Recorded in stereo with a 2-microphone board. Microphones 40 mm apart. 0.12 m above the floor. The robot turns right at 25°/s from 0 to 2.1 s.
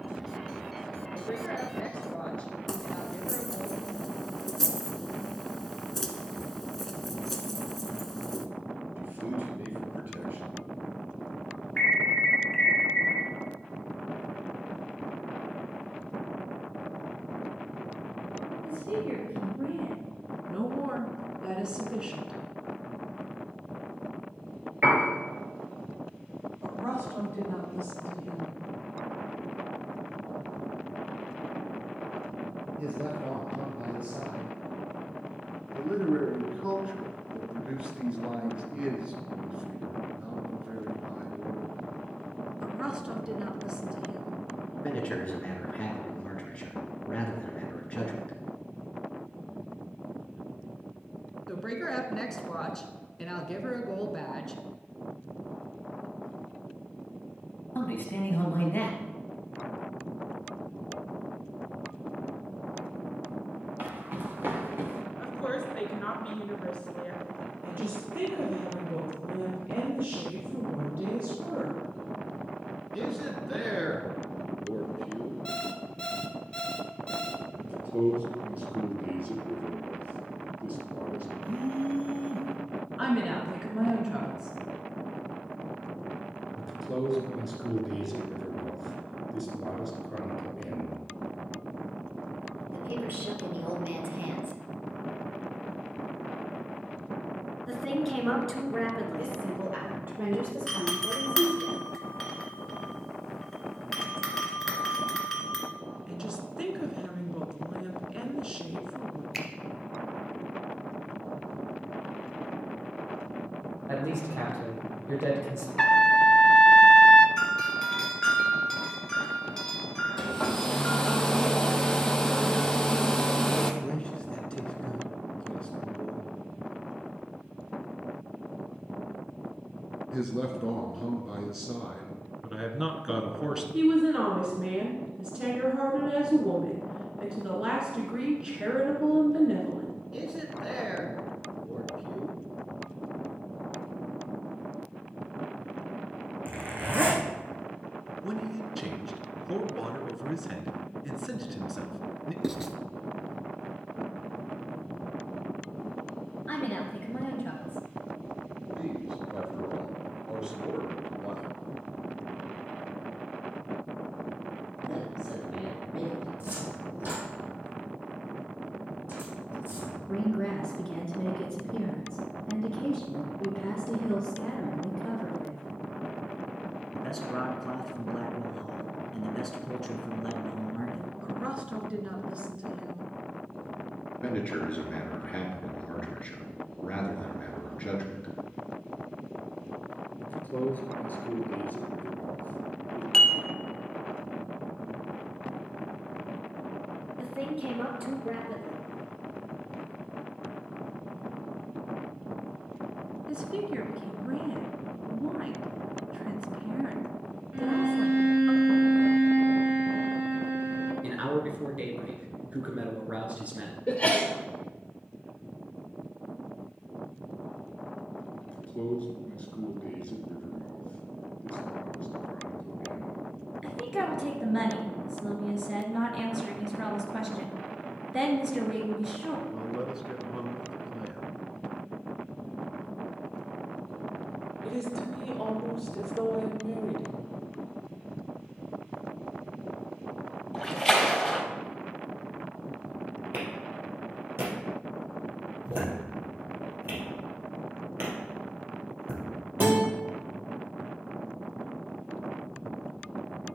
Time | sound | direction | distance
1.1 | a woman speaking | 35° left (ahead or behind) | 1.9 m
2.7 | keys jangling | 10° left (ahead or behind) | 0.8 m
9.0 | a man speaking | 55° right (ahead or behind) | 1.8 m
11.8 | an alarm | 20° left (ahead or behind) | 1.3 m
18.6 | a woman speaking | 55° right (ahead or behind) | 2.5 m
20.5 | a woman speaking | 20° right (ahead or behind) | 1.1 m
24.8 | a piano | 50° right (ahead or behind) | 2.5 m
26.6 | a woman speaking | 75° right (ahead or behind) | 4.5 m
32.8 | a man speaking | 40° right (ahead or behind) | 2 m
35.8 | a man speaking | 30° right (ahead or behind) | 1.8 m
42.6 | a woman speaking | 20° right (ahead or behind) | 1.1 m
44.8 | a man speaking | 30° left (ahead or behind) | 1.5 m
51.5 | a woman speaking | 10° left (ahead or behind) | 1.0 m
57.8 | a man speaking | 55° left (ahead or behind) | 2.5 m
63.8 | footsteps | 50° right (ahead or behind) | 2 m
65.2 | a woman speaking | 25° left (ahead or behind) | 1.3 m
67.6 | a woman speaking | 60° right (ahead or behind) | 2.5 m
72.9 | a man speaking | 5° right (ahead or behind) | 1.3 m
75.5 | an alarm clock | 20° left (ahead or behind) | 0.9 m
77.6 | a man speaking | 40° right (ahead or behind) | 2.5 m
81.4 | a phone buzzing | 55° right (ahead or behind) | 2.5 m
83.0 | a woman speaking | 15° right (ahead or behind) | 1.5 m
86.6 | a man speaking | centre (ahead or behind) | 1.8 m
92.7 | a woman speaking | 60° right (ahead or behind) | 2 m
97.7 | a woman speaking | centre (ahead or behind) | 1.9 m
99.2 | a woman speaking | 50° right (ahead or behind) | 3.5 m
100.7 | a doorbell | 5° left (ahead or behind) | 1.7 m
106.1 | a woman speaking | 20° right (ahead or behind) | 1.2 m
109.3 | a finger snap | 5° right (ahead or behind) | 1.8 m
113.9 | a man speaking | 70° right (ahead or behind) | 3.5 m
115.8 | a trumpet | 25° left (ahead or behind) | 0.7 m
117.4 | a doorbell | 10° left (ahead or behind) | 2.5 m
120.2 | a hair dryer | 20° left (ahead or behind) | 0.9 m
123.8 | a man speaking | 25° left (ahead or behind) | 1.4 m
130.1 | a man speaking | 5° right (ahead or behind) | 1.3 m
132.4 | a man speaking | 15° right (ahead or behind) | 1.1 m
133.7 | a woman speaking | 25° right (ahead or behind) | 1.6 m
140.1 | a man speaking | 20° right (ahead or behind) | 1.3 m
146.4 | a zipper | 50° right (ahead or behind) | 2.0 m
148.2 | a man speaking | 5° right (ahead or behind) | 1.1 m
152.4 | writing | 15° right (ahead or behind) | 0.6 m
156.5 | a woman speaking | 35° left (ahead or behind) | 1.4 m
158.7 | a man speaking | 25° right (ahead or behind) | 2.5 m
164.9 | a man speaking | 25° right (ahead or behind) | 2 m
166.4 | a cupboard door | 60° right (ahead or behind) | 4 m
170.1 | a woman speaking | 20° left (ahead or behind) | 1.9 m
176.9 | a man speaking | 10° left (ahead or behind) | 1.0 m
181.2 | a woman speaking | 30° right (ahead or behind) | 1.2 m
184.2 | a man speaking | 30° left (ahead or behind) | 2.0 m
190.2 | a man speaking | 50° left (ahead or behind) | 1.8 m
193.1 | dishes clattering | 10° left (ahead or behind) | 1.4 m
197.2 | a woman speaking | 45° right (ahead or behind) | 2.5 m
203.3 | a woman speaking | 25° right (ahead or behind) | 1.1 m
207.5 | a violin | 80° right | 2 m
211.0 | a man speaking | 40° right (ahead or behind) | 1.5 m
213.9 | a sneeze | 30° left (ahead or behind) | 2.5 m
218.4 | a man speaking | 35° left (ahead or behind) | 1.7 m
223.6 | a woman speaking | 5° right (ahead or behind) | 1.5 m
229.5 | a man speaking | 15° right (ahead or behind) | 1.1 m
234.6 | a woman speaking | centre (ahead or behind) | 3 m
240.5 | a splash | 5° left (ahead or behind) | 3.5 m
243.3 | a clap | 65° right (ahead or behind) | 3 m
249.6 | a guitar | 60° right (ahead or behind) | 4 m